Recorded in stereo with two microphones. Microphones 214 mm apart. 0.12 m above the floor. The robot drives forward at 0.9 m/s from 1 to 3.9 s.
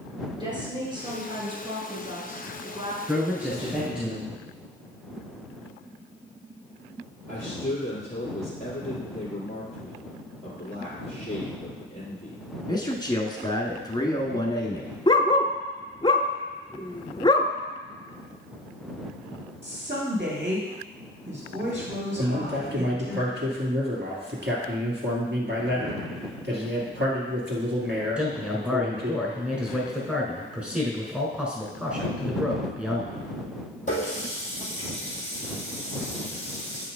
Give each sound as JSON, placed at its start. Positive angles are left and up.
{"t": 0.4, "sound": "a woman speaking", "side_deg": -20, "distance_m": 2.5}
{"t": 3.1, "sound": "a man speaking", "side_deg": -5, "distance_m": 1.1}
{"t": 7.3, "sound": "a man speaking", "side_deg": 30, "distance_m": 2.5}
{"t": 12.7, "sound": "a man speaking", "side_deg": 20, "distance_m": 1.1}
{"t": 15.1, "sound": "a dog barking", "side_deg": 20, "distance_m": 0.6}
{"t": 19.6, "sound": "a woman speaking", "side_deg": -55, "distance_m": 2.5}
{"t": 22.2, "sound": "a man speaking", "side_deg": -55, "distance_m": 2.0}
{"t": 28.2, "sound": "a man speaking", "side_deg": -5, "distance_m": 1.5}
{"t": 33.9, "sound": "a running tap", "side_deg": 35, "distance_m": 2.5}